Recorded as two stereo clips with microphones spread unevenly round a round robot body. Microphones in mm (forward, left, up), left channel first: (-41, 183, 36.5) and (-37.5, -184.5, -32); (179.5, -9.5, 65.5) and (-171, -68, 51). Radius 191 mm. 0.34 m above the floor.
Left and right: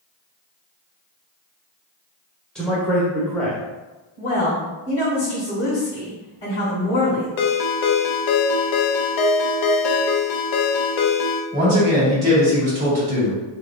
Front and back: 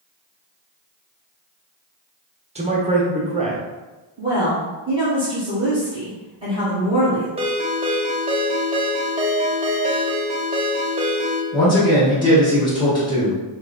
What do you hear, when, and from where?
2.5 s a man speaking: 155° right, 0.9 m
4.2 s a woman speaking: 130° left, 1.5 m
7.4 s a ringtone: 120° left, 0.6 m
11.5 s a man speaking: 55° right, 1.5 m